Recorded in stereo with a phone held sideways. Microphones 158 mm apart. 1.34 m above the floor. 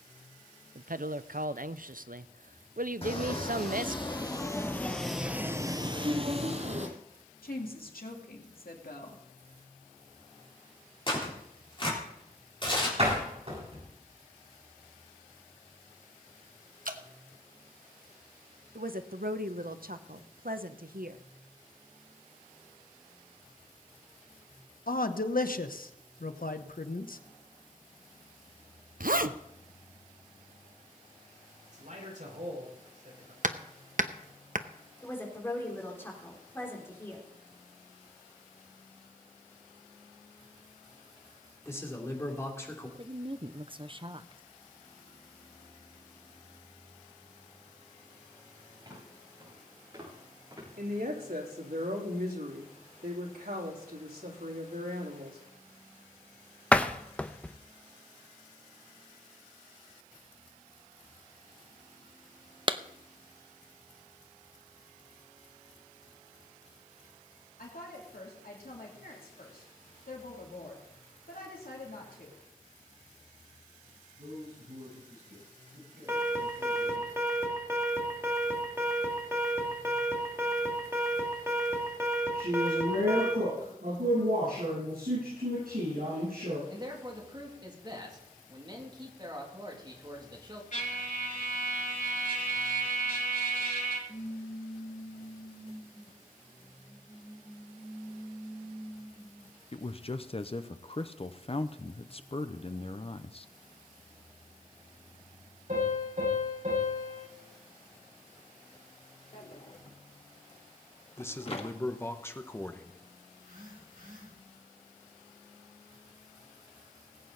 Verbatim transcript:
The peddler called anxiously, "Will you give me some, miss?" "James is choking," said Belle. It was a throaty little chuckle, pleasant to hear. "Ah, delicious," replied Prudence. "It's lighter to hold," said Belle. It was a throaty little chuckle, pleasant to hear. This is a LibriVox record. But you needn't look so shocked. In the excess of their own misery, they were callous to the suffering of their animals. I thought at first I'd tell my parents first. They're both aboard. But I decided not to. Those who are to She is a rare cook, a good washer, and will suit you to a T, I am sure. And therefore the proof is that when men keep their authority towards the children. It was just as if a crystal fountain had spurted in their eyes. This is a LibriVox recording.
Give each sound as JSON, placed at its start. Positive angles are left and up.
{"t": 0.8, "sound": "a man speaking", "side_deg": -70, "distance_m": 0.5}
{"t": 3.0, "sound": "footsteps", "side_deg": 40, "distance_m": 3.0}
{"t": 7.4, "sound": "a woman speaking", "side_deg": 80, "distance_m": 2.5}
{"t": 11.1, "sound": "tearing paper", "side_deg": 35, "distance_m": 3.5}
{"t": 13.0, "sound": "a door slam", "side_deg": -45, "distance_m": 7.5}
{"t": 16.9, "sound": "dripping", "side_deg": -70, "distance_m": 1.0}
{"t": 18.8, "sound": "a woman speaking", "side_deg": -75, "distance_m": 0.8}
{"t": 24.9, "sound": "a man speaking", "side_deg": 75, "distance_m": 1.0}
{"t": 29.0, "sound": "a zipper", "side_deg": -70, "distance_m": 0.6}
{"t": 31.7, "sound": "a man speaking", "side_deg": -60, "distance_m": 4.5}
{"t": 33.4, "sound": "hammering", "side_deg": -60, "distance_m": 0.8}
{"t": 35.0, "sound": "a woman speaking", "side_deg": 15, "distance_m": 3.5}
{"t": 41.6, "sound": "a man speaking", "side_deg": 20, "distance_m": 3.0}
{"t": 43.0, "sound": "a woman speaking", "side_deg": -35, "distance_m": 0.7}
{"t": 48.9, "sound": "footsteps", "side_deg": -30, "distance_m": 8.5}
{"t": 50.8, "sound": "a woman speaking", "side_deg": -85, "distance_m": 3.5}
{"t": 56.7, "sound": "a door slam", "side_deg": 10, "distance_m": 0.7}
{"t": 62.7, "sound": "a clap", "side_deg": -35, "distance_m": 0.6}
{"t": 67.6, "sound": "a woman speaking", "side_deg": 80, "distance_m": 3.5}
{"t": 74.2, "sound": "a man speaking", "side_deg": -85, "distance_m": 9.5}
{"t": 76.1, "sound": "an alarm", "side_deg": -15, "distance_m": 2.0}
{"t": 82.3, "sound": "a woman speaking", "side_deg": -90, "distance_m": 9.0}
{"t": 86.7, "sound": "a man speaking", "side_deg": -30, "distance_m": 3.0}
{"t": 90.7, "sound": "a trumpet", "side_deg": 60, "distance_m": 3.0}
{"t": 94.1, "sound": "a pop", "side_deg": 25, "distance_m": 6.0}
{"t": 99.7, "sound": "a man speaking", "side_deg": 40, "distance_m": 0.8}
{"t": 105.7, "sound": "a piano", "side_deg": -55, "distance_m": 9.5}
{"t": 109.3, "sound": "a drawer", "side_deg": 40, "distance_m": 1.4}
{"t": 111.2, "sound": "a man speaking", "side_deg": 15, "distance_m": 1.0}
{"t": 113.3, "sound": "a phone buzzing", "side_deg": -75, "distance_m": 8.0}